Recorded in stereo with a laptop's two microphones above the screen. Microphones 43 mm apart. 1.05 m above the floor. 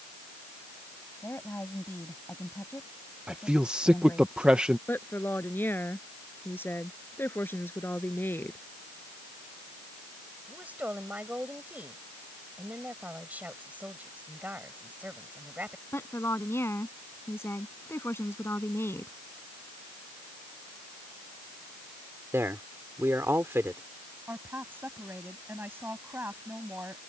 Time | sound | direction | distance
1.2 | a woman speaking | 65° left (ahead or behind) | ?
3.3 | a man speaking | 25° right (ahead or behind) | ?
4.9 | a woman speaking | 55° left (ahead or behind) | ?
10.5 | a woman speaking | 40° right (ahead or behind) | ?
15.9 | a woman speaking | 80° left | ?
22.3 | a man speaking | 80° right | ?
24.3 | a woman speaking | 55° right (ahead or behind) | ?